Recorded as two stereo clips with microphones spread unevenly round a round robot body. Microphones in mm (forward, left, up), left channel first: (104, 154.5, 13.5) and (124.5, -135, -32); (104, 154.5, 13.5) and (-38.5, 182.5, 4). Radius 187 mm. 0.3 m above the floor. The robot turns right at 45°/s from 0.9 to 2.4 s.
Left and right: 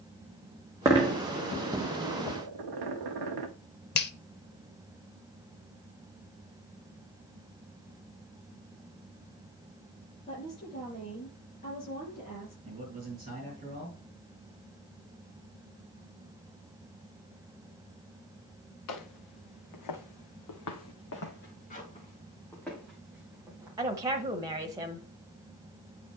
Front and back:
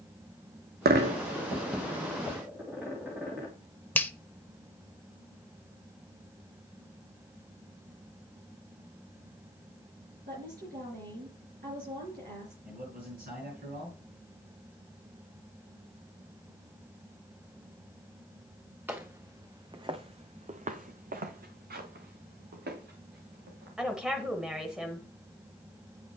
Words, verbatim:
But Mister Dalmain, I was wanting to ask... And what was inside after all? I don't care who marries him.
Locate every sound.
0.8 s a dropped coin: 170° right, 1.1 m; by 3.5 s 105° right, 1.1 m
4.0 s a finger snap: 60° left, 0.7 m
10.3 s a woman speaking: 165° left, 4.5 m
12.7 s a man speaking: 155° right, 4.5 m
18.9 s footsteps: 90° left, 1.9 m; by 23.7 s 170° right, 2.5 m
23.8 s a woman speaking: 115° right, 0.9 m